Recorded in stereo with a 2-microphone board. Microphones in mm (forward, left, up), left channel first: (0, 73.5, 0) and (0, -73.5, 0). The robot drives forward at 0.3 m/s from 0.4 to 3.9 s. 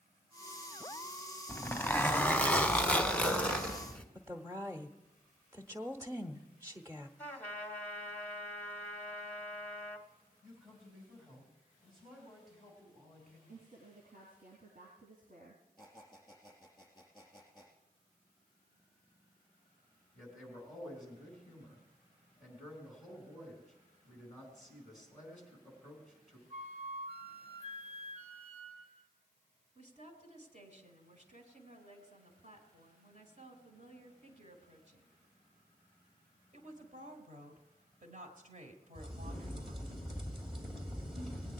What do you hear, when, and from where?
1.5 s a zipper: 15° left (ahead or behind), 0.5 m; by 4.0 s 5° left (ahead or behind), 1.3 m
4.2 s a woman speaking: 15° right (ahead or behind), 0.8 m
7.2 s a trumpet: 10° left (ahead or behind), 1.4 m
10.4 s a man speaking: centre (ahead or behind), 3.5 m
13.5 s a woman speaking: 65° right (ahead or behind), 3 m
15.8 s a squeak: 25° left (ahead or behind), 5 m
20.1 s a man speaking: centre (ahead or behind), 4 m
26.5 s a flute: 45° right (ahead or behind), 1.1 m
29.8 s a woman speaking: 50° right (ahead or behind), 2 m
36.5 s a woman speaking: 55° right (ahead or behind), 1.3 m
39.0 s a crack: centre (ahead or behind), 2.5 m